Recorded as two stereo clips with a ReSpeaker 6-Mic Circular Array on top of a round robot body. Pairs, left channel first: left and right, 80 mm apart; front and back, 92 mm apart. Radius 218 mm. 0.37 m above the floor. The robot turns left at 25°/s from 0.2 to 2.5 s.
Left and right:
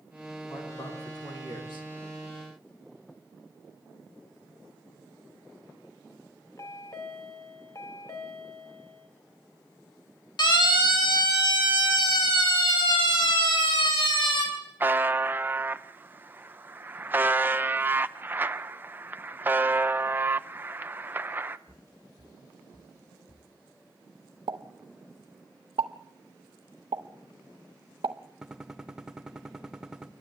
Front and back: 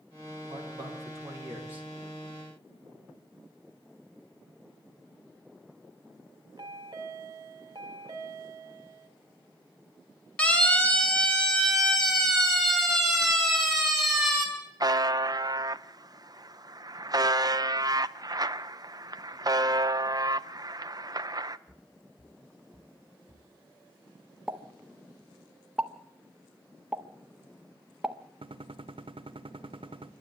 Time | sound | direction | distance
0.5 | a man speaking | 140° left | 6 m
6.6 | a chime | 140° left | 3 m
10.4 | a siren | 75° left | 4.5 m
14.8 | a buzzer | 150° right | 0.8 m
21.7 | footsteps | 10° left | 1.7 m
24.5 | a pop | 100° right | 0.7 m
28.4 | a gunshot | 170° right | 0.8 m